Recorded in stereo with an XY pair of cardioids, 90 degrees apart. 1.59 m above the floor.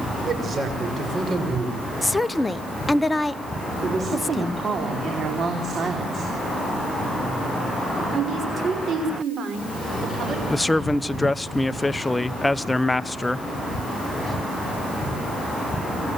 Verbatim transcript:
Exactly, to Fontainebleau. Certainly, and that I... There was something appalling in her long silence. When these two things combined, the public... The servants addressed me officially as their master.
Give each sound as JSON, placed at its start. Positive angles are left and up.
{"t": 0.2, "sound": "a man speaking", "azimuth_deg": -45, "distance_m": 6.0}
{"t": 2.0, "sound": "a woman speaking", "azimuth_deg": 15, "distance_m": 0.9}
{"t": 3.8, "sound": "a woman speaking", "azimuth_deg": -55, "distance_m": 3.5}
{"t": 8.1, "sound": "a woman speaking", "azimuth_deg": -65, "distance_m": 6.0}
{"t": 10.5, "sound": "a man speaking", "azimuth_deg": 15, "distance_m": 0.7}